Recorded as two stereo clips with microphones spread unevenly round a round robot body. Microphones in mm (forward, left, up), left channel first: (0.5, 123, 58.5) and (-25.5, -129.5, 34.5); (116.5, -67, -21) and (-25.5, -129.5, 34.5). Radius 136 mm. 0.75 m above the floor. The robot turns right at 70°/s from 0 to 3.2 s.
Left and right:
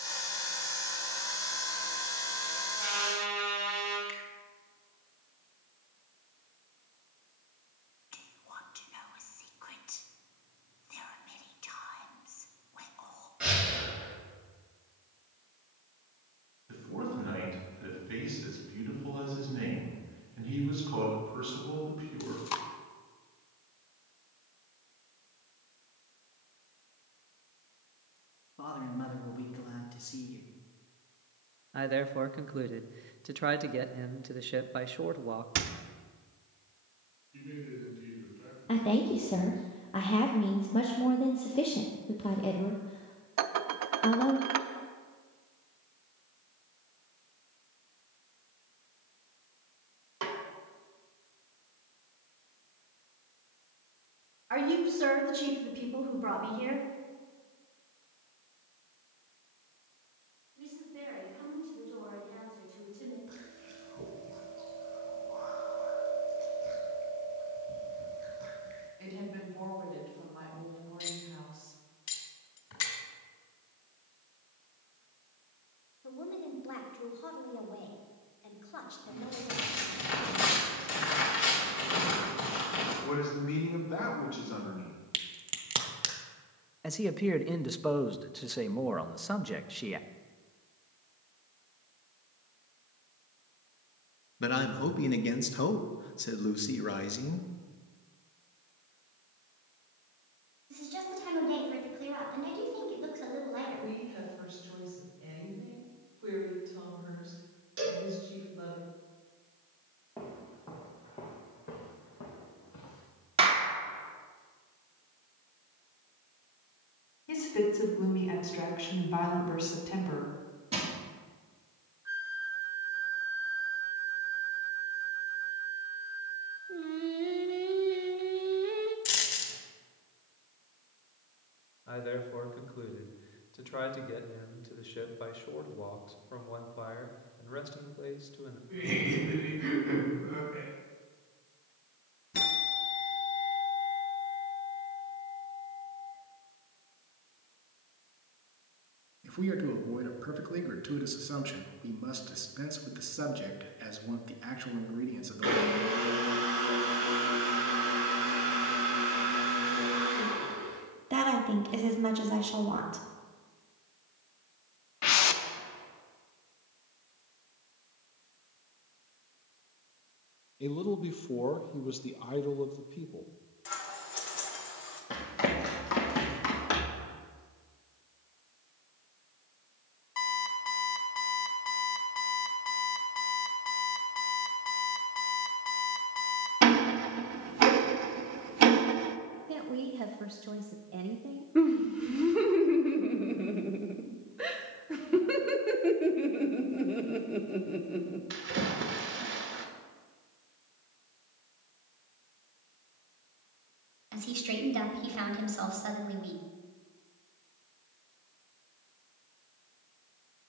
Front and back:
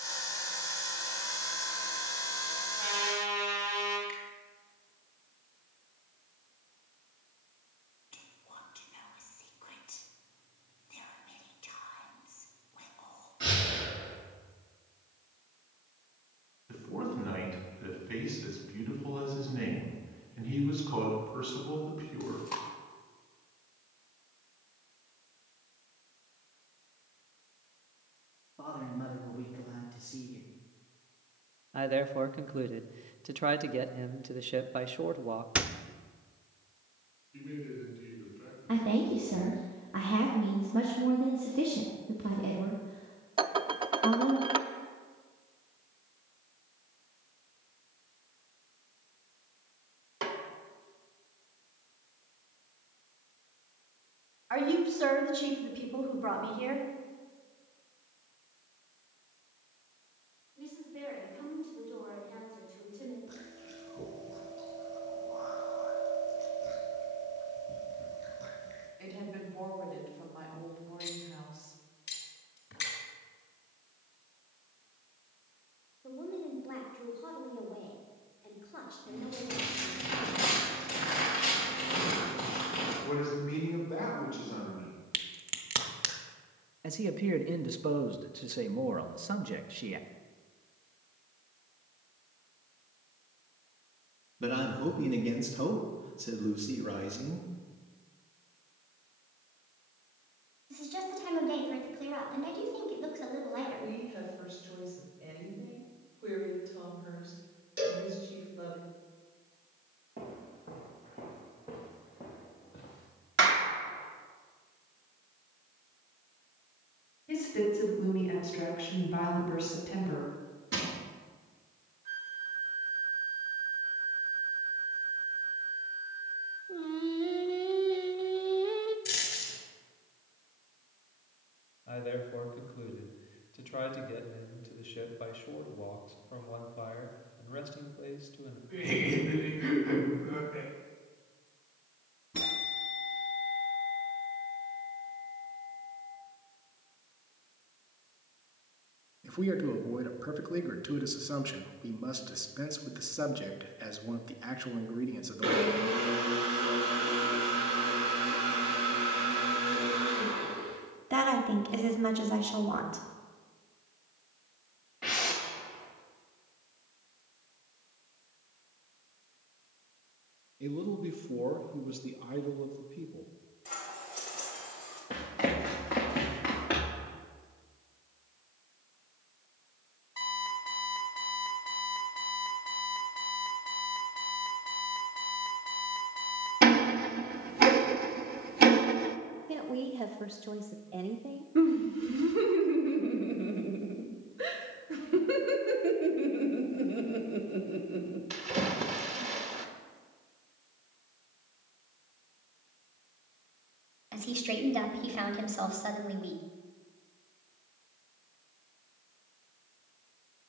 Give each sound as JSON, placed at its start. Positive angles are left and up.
{"t": 2.8, "sound": "a trumpet", "azimuth_deg": -140, "distance_m": 2.5}
{"t": 4.1, "sound": "a finger snap", "azimuth_deg": 130, "distance_m": 3.5}
{"t": 8.1, "sound": "whispering", "azimuth_deg": 65, "distance_m": 1.0}
{"t": 13.4, "sound": "breathing", "azimuth_deg": 180, "distance_m": 3.5}
{"t": 16.7, "sound": "a man speaking", "azimuth_deg": -135, "distance_m": 5.0}
{"t": 22.2, "sound": "chewing", "azimuth_deg": 115, "distance_m": 0.8}
{"t": 28.6, "sound": "a man speaking", "azimuth_deg": 110, "distance_m": 1.6}
{"t": 31.7, "sound": "a man speaking", "azimuth_deg": -105, "distance_m": 0.5}
{"t": 35.5, "sound": "a squeak", "azimuth_deg": -75, "distance_m": 0.7}
{"t": 37.3, "sound": "a man speaking", "azimuth_deg": -155, "distance_m": 5.0}
{"t": 38.7, "sound": "a woman speaking", "azimuth_deg": 155, "distance_m": 0.8}
{"t": 43.4, "sound": "dishes clattering", "azimuth_deg": -85, "distance_m": 0.5}
{"t": 50.2, "sound": "a snare drum", "azimuth_deg": -130, "distance_m": 2.0}
{"t": 54.5, "sound": "a woman speaking", "azimuth_deg": -145, "distance_m": 2.0}
{"t": 60.6, "sound": "a woman speaking", "azimuth_deg": -135, "distance_m": 4.5}
{"t": 63.3, "sound": "chewing", "azimuth_deg": -115, "distance_m": 4.5}
{"t": 69.0, "sound": "a woman speaking", "azimuth_deg": -140, "distance_m": 5.0}
{"t": 71.0, "sound": "cutlery clinking", "azimuth_deg": 55, "distance_m": 2.0}
{"t": 76.0, "sound": "a woman speaking", "azimuth_deg": 105, "distance_m": 1.9}
{"t": 79.0, "sound": "tearing paper", "azimuth_deg": 130, "distance_m": 3.0}
{"t": 83.0, "sound": "a man speaking", "azimuth_deg": 75, "distance_m": 1.8}
{"t": 85.1, "sound": "a crack", "azimuth_deg": -170, "distance_m": 0.8}
{"t": 86.8, "sound": "a man speaking", "azimuth_deg": -175, "distance_m": 0.5}
{"t": 94.4, "sound": "a man speaking", "azimuth_deg": 130, "distance_m": 0.8}
{"t": 100.7, "sound": "a woman speaking", "azimuth_deg": -145, "distance_m": 4.0}
{"t": 103.5, "sound": "a woman speaking", "azimuth_deg": -130, "distance_m": 4.5}
{"t": 107.8, "sound": "a cowbell", "azimuth_deg": -135, "distance_m": 4.0}
{"t": 110.2, "sound": "footsteps", "azimuth_deg": 170, "distance_m": 3.0}
{"t": 113.4, "sound": "a clap", "azimuth_deg": -165, "distance_m": 1.6}
{"t": 117.3, "sound": "a woman speaking", "azimuth_deg": 75, "distance_m": 2.5}
{"t": 120.7, "sound": "crushing", "azimuth_deg": -155, "distance_m": 2.0}
{"t": 122.0, "sound": "a flute", "azimuth_deg": -150, "distance_m": 1.1}
{"t": 126.7, "sound": "singing", "azimuth_deg": -80, "distance_m": 0.9}
{"t": 129.1, "sound": "a dropped coin", "azimuth_deg": 80, "distance_m": 1.1}
{"t": 131.9, "sound": "a man speaking", "azimuth_deg": 40, "distance_m": 1.0}
{"t": 138.7, "sound": "laughter", "azimuth_deg": -145, "distance_m": 4.0}
{"t": 142.3, "sound": "a bell", "azimuth_deg": 135, "distance_m": 1.7}
{"t": 149.2, "sound": "a man speaking", "azimuth_deg": -80, "distance_m": 1.4}
{"t": 155.4, "sound": "a blender", "azimuth_deg": -110, "distance_m": 5.0}
{"t": 161.1, "sound": "a woman speaking", "azimuth_deg": -115, "distance_m": 1.0}
{"t": 165.0, "sound": "a whoosh", "azimuth_deg": 115, "distance_m": 0.6}
{"t": 170.6, "sound": "a man speaking", "azimuth_deg": 150, "distance_m": 0.6}
{"t": 173.7, "sound": "scissors", "azimuth_deg": 130, "distance_m": 1.4}
{"t": 175.1, "sound": "running footsteps", "azimuth_deg": 145, "distance_m": 2.5}
{"t": 180.2, "sound": "an alarm clock", "azimuth_deg": 100, "distance_m": 1.7}
{"t": 186.6, "sound": "ticking", "azimuth_deg": -120, "distance_m": 0.6}
{"t": 189.5, "sound": "a woman speaking", "azimuth_deg": -95, "distance_m": 0.7}
{"t": 191.6, "sound": "laughter", "azimuth_deg": 180, "distance_m": 1.4}
{"t": 198.3, "sound": "a splash", "azimuth_deg": -105, "distance_m": 1.3}
{"t": 204.1, "sound": "a woman speaking", "azimuth_deg": -105, "distance_m": 2.0}